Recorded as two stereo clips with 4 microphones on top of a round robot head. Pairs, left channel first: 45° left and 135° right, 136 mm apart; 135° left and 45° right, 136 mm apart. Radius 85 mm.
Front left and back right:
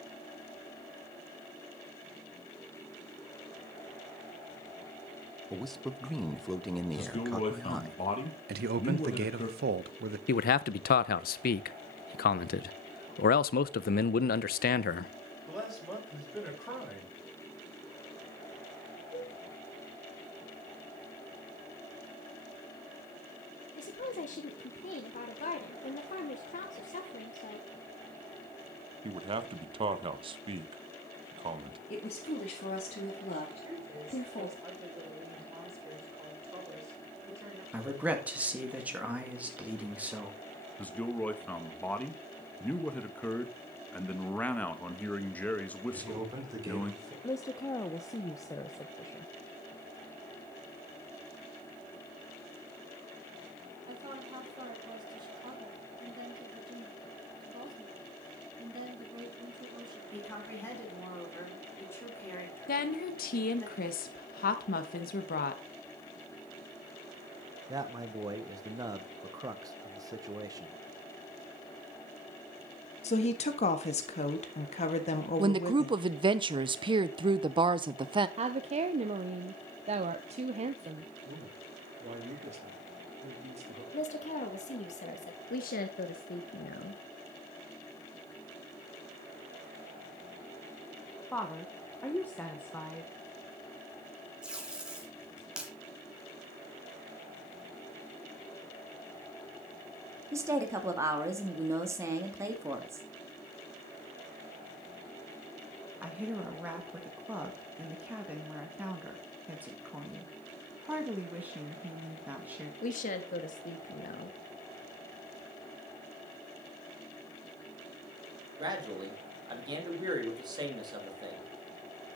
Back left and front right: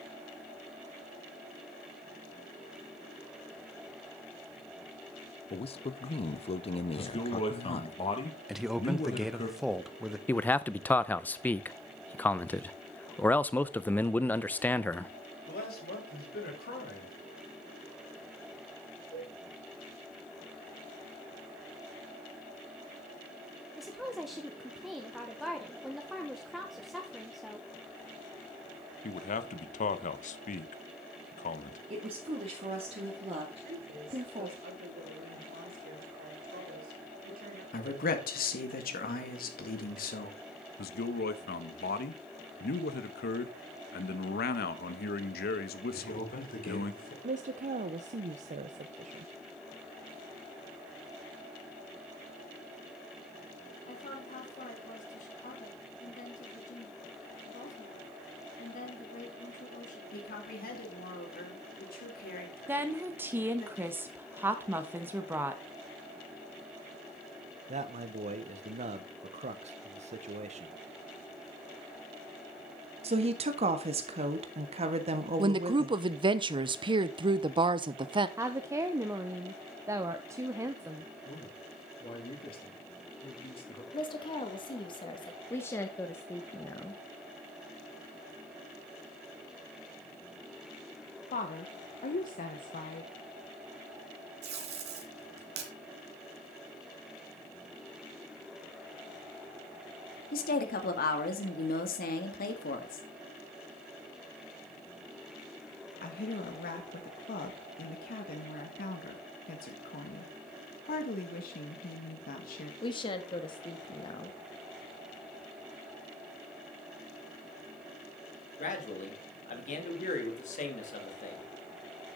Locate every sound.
5.5 s a man speaking: 135° left, 0.8 m
7.0 s a man speaking: 90° left, 1.8 m
8.5 s a man speaking: 135° right, 0.6 m
10.3 s a man speaking: 55° left, 0.5 m
15.5 s a man speaking: 135° left, 5.5 m
19.1 s a cowbell: 165° right, 4.5 m
23.8 s a woman speaking: 45° left, 1.1 m
29.0 s a man speaking: 170° left, 0.8 m
31.9 s a woman speaking: 5° left, 2.5 m
33.5 s a woman speaking: 65° right, 3.5 m
37.7 s a man speaking: 145° left, 2.0 m
40.8 s a man speaking: 125° left, 1.0 m
45.9 s a man speaking: 160° left, 3 m
47.2 s a woman speaking: 20° right, 0.6 m
53.9 s a woman speaking: 165° left, 3.5 m
60.1 s a woman speaking: 120° left, 4 m
62.7 s a woman speaking: 30° left, 1.1 m
67.7 s a man speaking: 75° right, 0.9 m
73.0 s a woman speaking: straight ahead, 1.4 m
75.4 s a woman speaking: 90° right, 0.7 m
78.4 s a woman speaking: 110° right, 0.7 m
81.2 s a man speaking: 175° right, 3 m
83.9 s a woman speaking: 80° left, 2 m
85.5 s a woman speaking: 60° left, 0.9 m
91.3 s a woman speaking: 120° left, 1.2 m
94.4 s tape being pulled: 50° right, 2 m
100.3 s a woman speaking: 155° left, 1.8 m
106.0 s a woman speaking: 145° left, 1.8 m
112.8 s a woman speaking: 80° left, 1.4 m
118.6 s a man speaking: 165° left, 2.5 m